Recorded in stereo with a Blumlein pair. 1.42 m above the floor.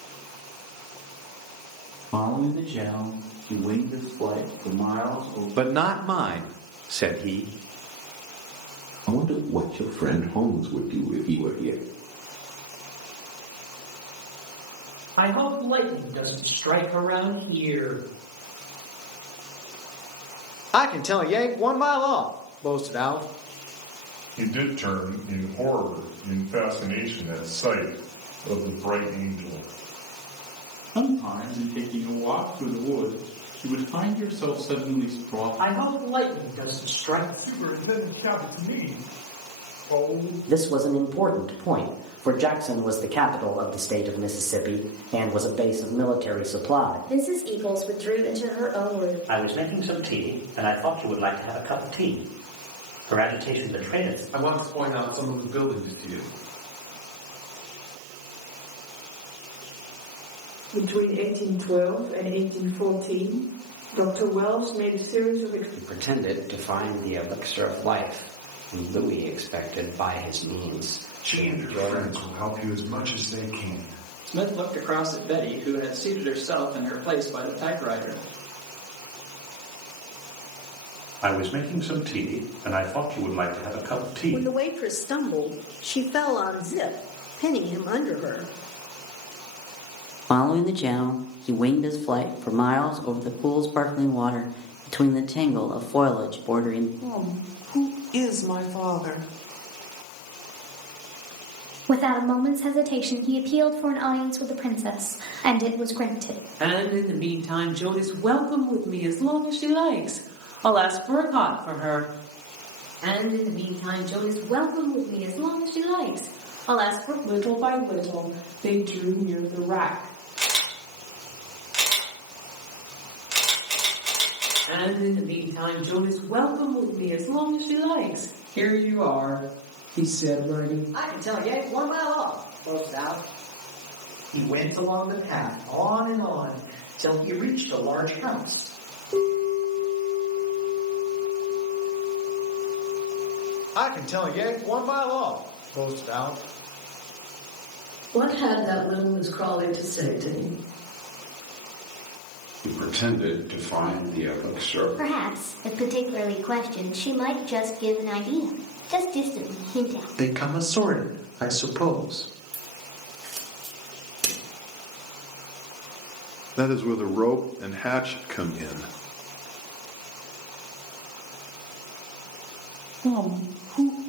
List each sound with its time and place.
2.1 s a man speaking: 5° left, 1.5 m; by 5.5 s 70° right, 2 m
5.6 s a man speaking: 35° right, 0.6 m
9.1 s a man speaking: 30° right, 0.8 m
15.2 s a man speaking: 70° right, 1.3 m
20.7 s a man speaking: 25° left, 0.6 m
24.4 s a man speaking: 40° right, 2.5 m
30.9 s a man speaking: 5° right, 1.9 m
35.6 s a man speaking: 60° right, 2.5 m
37.3 s a woman speaking: 70° left, 0.7 m
40.5 s a man speaking: 35° right, 0.9 m
47.1 s a woman speaking: 15° right, 1.4 m
49.3 s a man speaking: 65° right, 1.9 m
54.3 s a man speaking: 60° right, 2.5 m
60.7 s a woman speaking: 55° right, 2.5 m
65.8 s a man speaking: 50° right, 1.0 m
71.2 s a man speaking: 55° right, 3 m
74.3 s a man speaking: 40° right, 1.5 m
81.2 s a man speaking: 15° right, 2 m
84.3 s a woman speaking: 40° left, 0.7 m
90.3 s a man speaking: 20° left, 0.6 m
97.0 s a woman speaking: 40° left, 0.6 m
101.9 s a woman speaking: 40° right, 0.9 m
106.6 s a woman speaking: 25° right, 1.2 m
113.0 s a woman speaking: 40° right, 1.6 m
117.2 s a woman speaking: 35° right, 2.0 m
120.4 s a camera shutter: 20° right, 1.9 m
124.7 s a woman speaking: 60° right, 1.5 m
128.6 s a woman speaking: 40° right, 2 m
130.9 s a man speaking: 50° right, 2.0 m
134.3 s a man speaking: 65° right, 2 m
139.1 s a bell: 5° right, 2.5 m
143.8 s a man speaking: 40° left, 0.8 m
148.1 s a woman speaking: 30° right, 2.5 m
152.6 s a man speaking: 40° right, 1.7 m
155.0 s a woman speaking: 10° left, 1.2 m
160.2 s a woman speaking: 20° right, 1.2 m
162.5 s scissors: 30° right, 1.8 m
166.6 s a man speaking: 5° left, 0.6 m
173.0 s a woman speaking: 30° right, 0.9 m